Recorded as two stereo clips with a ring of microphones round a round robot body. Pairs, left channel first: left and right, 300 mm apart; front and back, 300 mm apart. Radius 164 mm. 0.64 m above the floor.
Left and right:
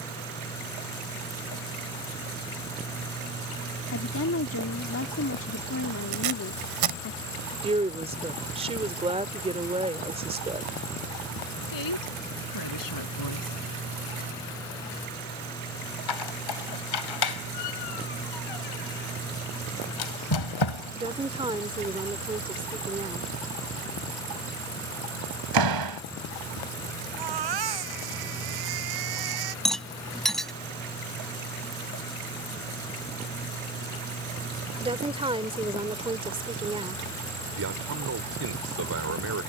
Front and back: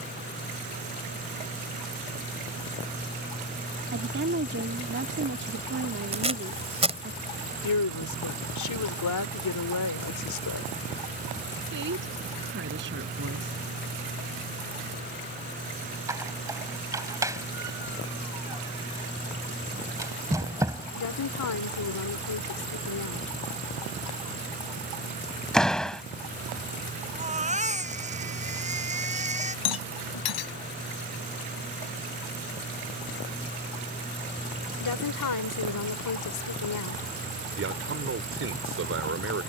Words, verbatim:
I began my journey not so much to the point of my movie. Dear Elizabeth, she was glad to get away, I suspect. See? Very sharp voice. A dozen times he was on the point of speaking out. A dozen times he was on the point of speaking out. The autumnal tints of our American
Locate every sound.
3.9 s a woman speaking: 130° left
6.1 s tape being pulled: 110° right
7.6 s a woman speaking: 20° right
11.7 s a woman speaking: 120° left
16.1 s a squeak: 100° left
20.9 s a woman speaking: 20° right
25.5 s a door slam: 90° right
27.2 s a baby crying: 115° right
29.6 s a rattle: straight ahead
34.8 s a woman speaking: 20° right
37.6 s a man speaking: 135° right